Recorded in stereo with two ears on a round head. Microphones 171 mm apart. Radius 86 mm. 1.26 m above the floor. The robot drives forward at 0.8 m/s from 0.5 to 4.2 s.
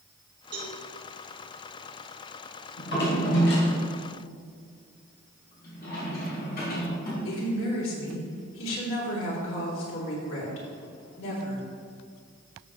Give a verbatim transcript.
If he marries me, he should never have cause for regret. Never.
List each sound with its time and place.
0.5 s a cowbell: 55° right (ahead or behind), 3 m
2.8 s a drawer: 60° left (ahead or behind), 4 m; by 7.2 s 50° left (ahead or behind), 4.5 m
7.2 s a woman speaking: 75° left (ahead or behind), 3.5 m